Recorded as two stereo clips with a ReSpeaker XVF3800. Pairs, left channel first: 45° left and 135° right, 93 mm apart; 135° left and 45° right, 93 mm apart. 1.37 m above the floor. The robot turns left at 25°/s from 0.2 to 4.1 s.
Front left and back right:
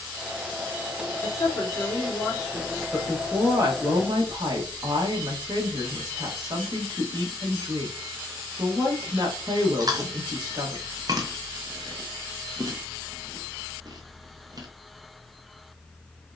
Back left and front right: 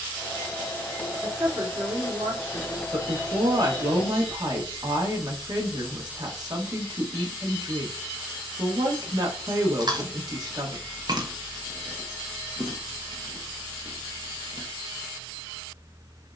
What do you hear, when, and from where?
1.2 s a woman speaking: 5° right, 1.5 m; by 2.8 s 40° right, 1.5 m
2.9 s a woman speaking: 60° right, 1.2 m; by 10.8 s 90° right, 1.2 m
9.8 s chewing: 90° right, 0.7 m